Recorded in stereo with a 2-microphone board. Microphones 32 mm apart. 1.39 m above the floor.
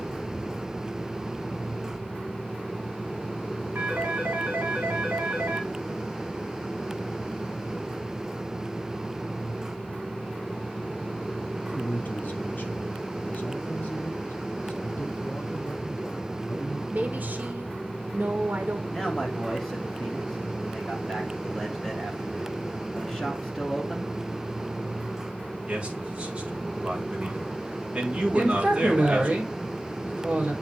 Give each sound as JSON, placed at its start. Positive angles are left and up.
{"t": 3.8, "sound": "a phone ringing", "side_deg": -75, "distance_m": 2.5}
{"t": 11.6, "sound": "a man speaking", "side_deg": 65, "distance_m": 3.0}
{"t": 16.9, "sound": "a woman speaking", "side_deg": -70, "distance_m": 1.3}
{"t": 18.9, "sound": "a man speaking", "side_deg": 5, "distance_m": 7.5}
{"t": 25.7, "sound": "a man speaking", "side_deg": -35, "distance_m": 4.0}
{"t": 28.3, "sound": "a woman speaking", "side_deg": -40, "distance_m": 4.5}